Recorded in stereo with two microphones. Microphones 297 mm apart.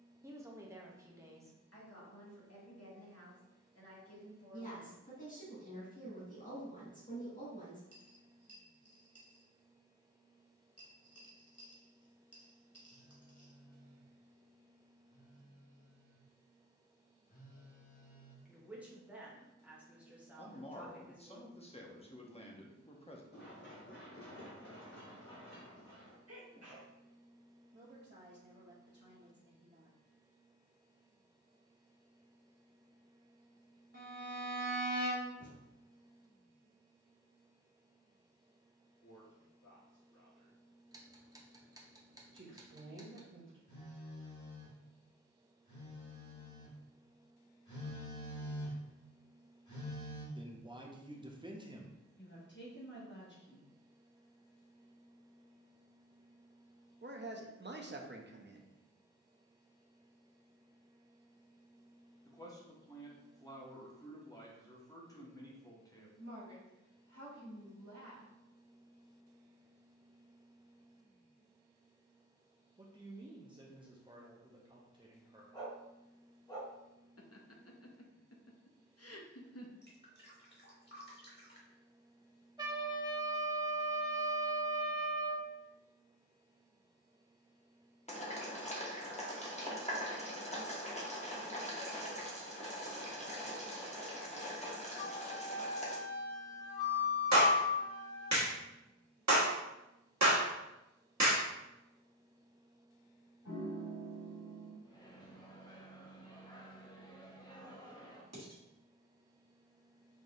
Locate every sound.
0.2 s a woman speaking: 10° right (ahead or behind), 0.7 m
1.7 s a woman speaking: 55° left (ahead or behind), 1.6 m
4.5 s a woman speaking: 25° left (ahead or behind), 1.5 m
7.9 s a dropped coin: 55° left (ahead or behind), 1.0 m
12.9 s a phone buzzing: 25° left (ahead or behind), 0.7 m
18.4 s a woman speaking: 5° right (ahead or behind), 1.0 m
20.4 s a man speaking: 20° left (ahead or behind), 0.7 m
23.3 s running footsteps: 35° left (ahead or behind), 1.8 m; by 26.2 s 70° left (ahead or behind), 2.5 m
26.3 s a sneeze: 55° right (ahead or behind), 1.5 m
27.7 s a woman speaking: 35° right (ahead or behind), 0.7 m
33.9 s a violin: 40° right (ahead or behind), 1.1 m
35.4 s a thud: 65° left (ahead or behind), 1.5 m
39.0 s a man speaking: 75° left (ahead or behind), 1.9 m
40.9 s ticking: 10° right (ahead or behind), 0.6 m
42.3 s a woman speaking: 40° right (ahead or behind), 1.2 m
43.7 s a phone buzzing: 75° left (ahead or behind), 1.1 m
50.4 s a man speaking: 15° right (ahead or behind), 0.5 m
52.2 s a woman speaking: 40° left (ahead or behind), 1.3 m
57.0 s a man speaking: 35° right (ahead or behind), 0.5 m
62.2 s a man speaking: 10° left (ahead or behind), 0.9 m
66.2 s a woman speaking: 55° left (ahead or behind), 1.9 m
72.8 s a man speaking: 15° right (ahead or behind), 0.5 m
75.5 s a dog barking: 15° left (ahead or behind), 1.4 m
77.2 s laughter: 55° left (ahead or behind), 0.6 m
79.8 s dripping: 35° left (ahead or behind), 1.2 m
82.6 s a trumpet: 15° right (ahead or behind), 0.6 m
88.1 s boiling: 20° left (ahead or behind), 1.0 m
95.0 s a flute: 55° right (ahead or behind), 1.4 m
97.3 s a clap: 65° right (ahead or behind), 1.1 m
103.5 s a piano: 75° left (ahead or behind), 1.6 m
104.8 s a microwave: 15° left (ahead or behind), 0.7 m
108.3 s dishes clattering: 60° right (ahead or behind), 1.1 m